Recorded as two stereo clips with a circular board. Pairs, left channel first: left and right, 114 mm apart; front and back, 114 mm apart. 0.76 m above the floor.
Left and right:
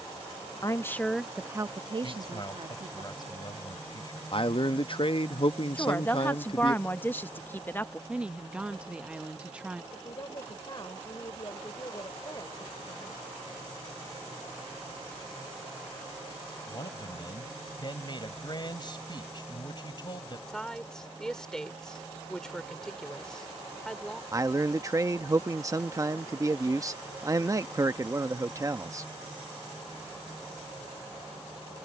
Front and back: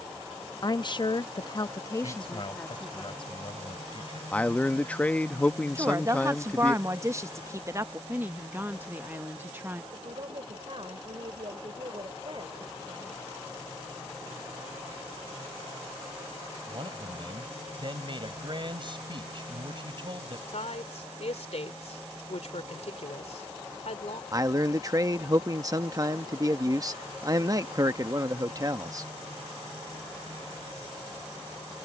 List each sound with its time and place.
0.6 s a woman speaking: 40° left; by 3.0 s 75° right
2.0 s a man speaking: 40° left
4.3 s a man speaking: 75° left
5.8 s a woman speaking: 145° left
8.1 s a woman speaking: 150° right
9.9 s a woman speaking: 140° left
16.7 s a man speaking: 140° left
20.5 s a woman speaking: 5° left
24.3 s a man speaking: 135° right